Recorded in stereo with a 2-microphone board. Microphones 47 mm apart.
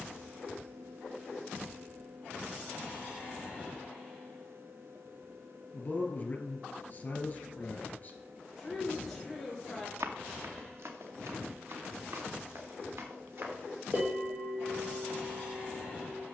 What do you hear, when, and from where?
5.7 s a man speaking: 35° left (ahead or behind), 2 m
8.6 s a woman speaking: centre (ahead or behind), 5.5 m
10.0 s running footsteps: 65° right (ahead or behind), 1.8 m; by 13.8 s 55° right (ahead or behind), 3.5 m
13.9 s a bell: 35° right (ahead or behind), 3.5 m